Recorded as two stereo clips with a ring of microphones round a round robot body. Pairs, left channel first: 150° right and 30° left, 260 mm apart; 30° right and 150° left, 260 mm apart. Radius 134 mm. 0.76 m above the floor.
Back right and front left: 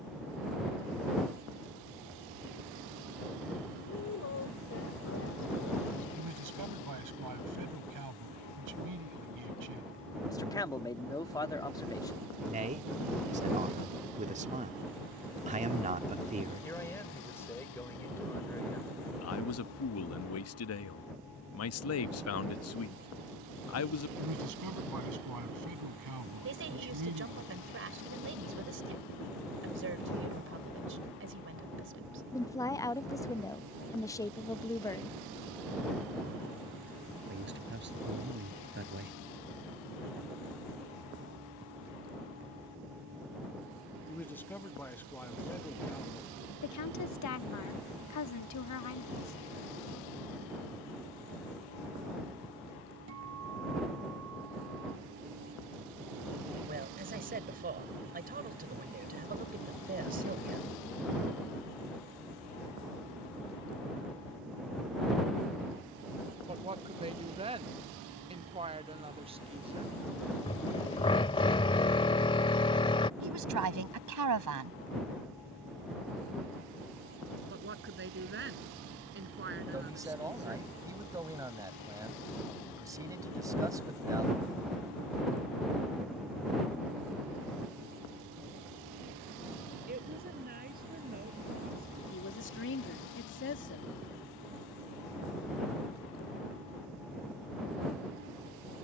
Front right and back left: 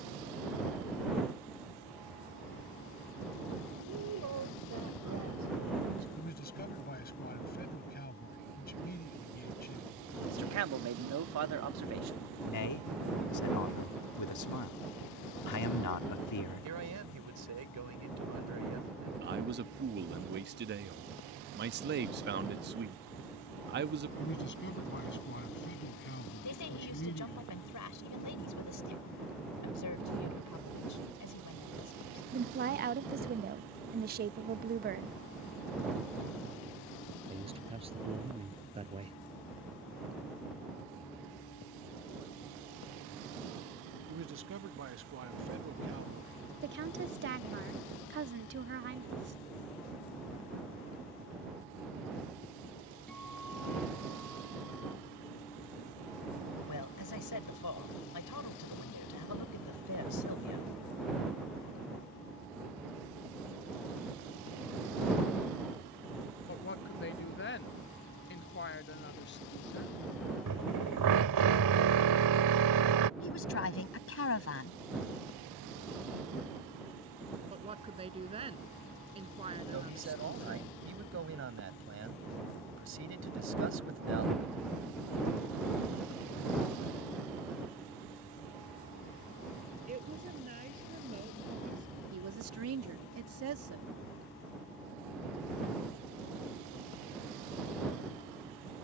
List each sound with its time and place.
3.8 s a woman speaking: 170° left
6.2 s a man speaking: 25° left
10.3 s a man speaking: 135° left
12.5 s a man speaking: 35° right
16.6 s a man speaking: 130° left
19.2 s a man speaking: 165° right
24.2 s a man speaking: 20° left
26.4 s a woman speaking: 15° right
32.3 s a woman speaking: 140° left
37.3 s a man speaking: 80° left
44.1 s a man speaking: 130° left
46.6 s a woman speaking: 165° right
53.1 s a guitar: 55° left
56.7 s a man speaking: 30° right
66.5 s a woman speaking: 30° right
70.5 s a drill: 140° left
73.2 s a woman speaking: 10° left
77.5 s a woman speaking: 80° left
79.7 s a man speaking: 110° left
89.9 s a woman speaking: 90° left
92.1 s a woman speaking: 170° left